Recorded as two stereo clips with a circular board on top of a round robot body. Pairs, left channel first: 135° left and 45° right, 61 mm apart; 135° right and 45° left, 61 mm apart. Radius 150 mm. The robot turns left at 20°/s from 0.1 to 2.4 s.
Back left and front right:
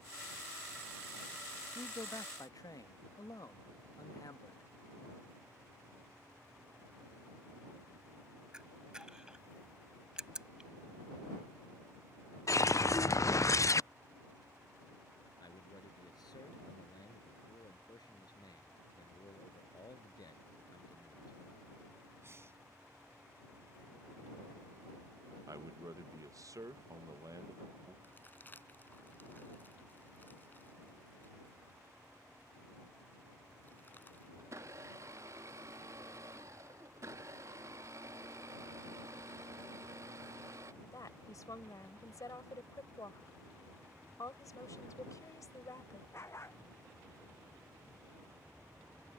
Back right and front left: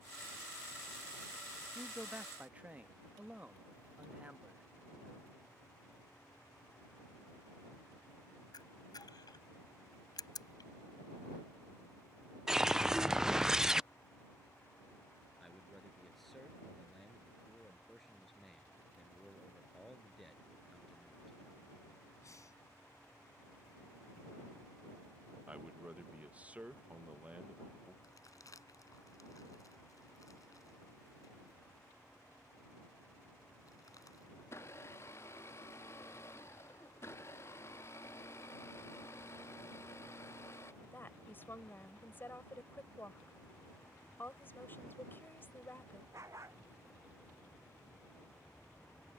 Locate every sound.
1.8 s a man speaking: 125° left; by 4.6 s 115° left
8.5 s a camera shutter: 125° right
12.5 s a whoosh: 125° left
15.4 s a man speaking: 135° left
22.2 s breathing: 95° right
25.5 s a man speaking: 25° right
28.0 s crumpling: 165° right
34.4 s a blender: 90° right
40.8 s a woman speaking: 165° left
46.1 s a dog barking: 85° left